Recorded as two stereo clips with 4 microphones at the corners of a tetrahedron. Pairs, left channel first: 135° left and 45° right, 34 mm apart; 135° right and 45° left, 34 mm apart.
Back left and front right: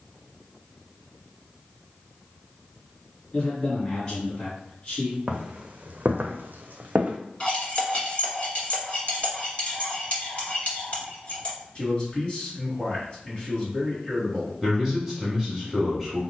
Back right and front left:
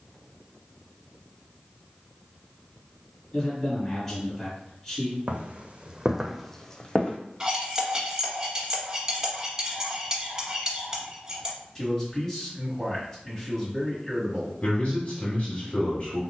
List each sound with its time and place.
3.3 s a man speaking: 165° left, 1.4 m
5.3 s footsteps: 10° left, 0.7 m; by 7.2 s 85° right, 0.6 m
7.4 s cutlery clinking: 105° left, 1.2 m
11.8 s a man speaking: 155° left, 1.5 m
14.6 s a man speaking: 125° right, 1.2 m